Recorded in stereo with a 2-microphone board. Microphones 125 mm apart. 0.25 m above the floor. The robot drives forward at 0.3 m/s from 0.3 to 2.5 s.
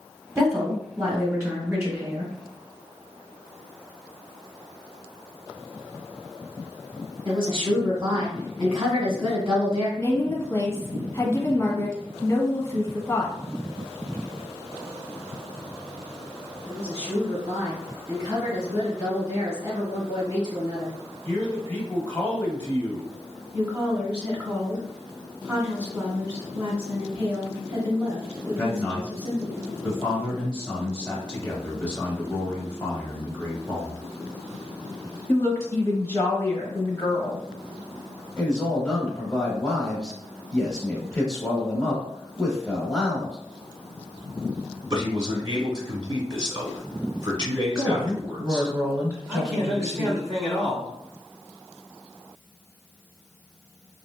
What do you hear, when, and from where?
0.3 s a woman speaking: 25° right (ahead or behind), 1.7 m
7.2 s a woman speaking: 35° right (ahead or behind), 1.3 m
10.0 s a woman speaking: 20° left (ahead or behind), 1.0 m
16.6 s a woman speaking: 30° right (ahead or behind), 2.0 m
21.2 s a man speaking: 15° left (ahead or behind), 1.1 m
23.5 s a woman speaking: 30° right (ahead or behind), 1.5 m
28.6 s a man speaking: 10° left (ahead or behind), 1.1 m
35.3 s a woman speaking: 20° left (ahead or behind), 0.9 m
38.4 s a man speaking: 5° left (ahead or behind), 0.9 m
44.9 s a man speaking: 40° right (ahead or behind), 1.7 m
47.8 s a woman speaking: 20° right (ahead or behind), 1.4 m
49.3 s a man speaking: 5° right (ahead or behind), 1.8 m